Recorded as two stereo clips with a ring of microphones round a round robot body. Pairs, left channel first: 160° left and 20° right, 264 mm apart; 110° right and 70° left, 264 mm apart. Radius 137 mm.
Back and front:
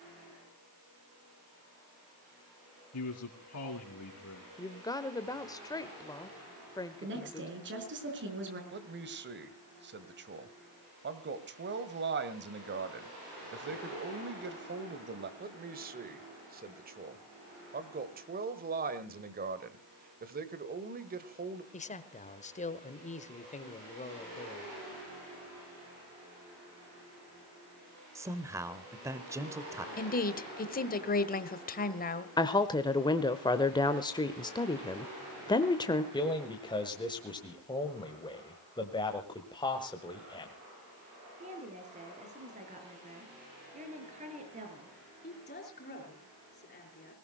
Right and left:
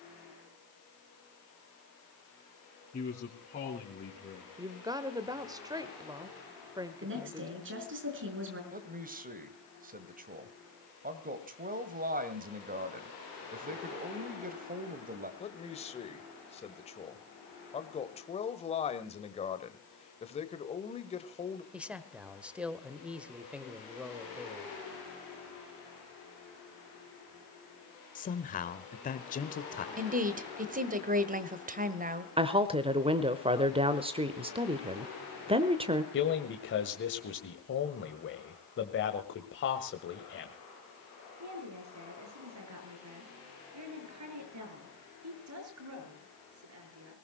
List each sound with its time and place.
2.9 s a man speaking: 170° right, 3.5 m
4.6 s a woman speaking: 115° left, 1.0 m
7.0 s a woman speaking: 25° left, 5 m
8.7 s a man speaking: 15° left, 1.8 m
15.4 s a man speaking: 60° right, 1.6 m
21.7 s a man speaking: 150° left, 1.3 m
28.1 s a man speaking: 95° right, 1.0 m
30.0 s a woman speaking: 115° left, 1.3 m
32.4 s a woman speaking: 105° left, 0.9 m
36.1 s a man speaking: 135° right, 1.7 m
41.4 s a woman speaking: 40° left, 5.5 m
45.2 s a woman speaking: 95° left, 6 m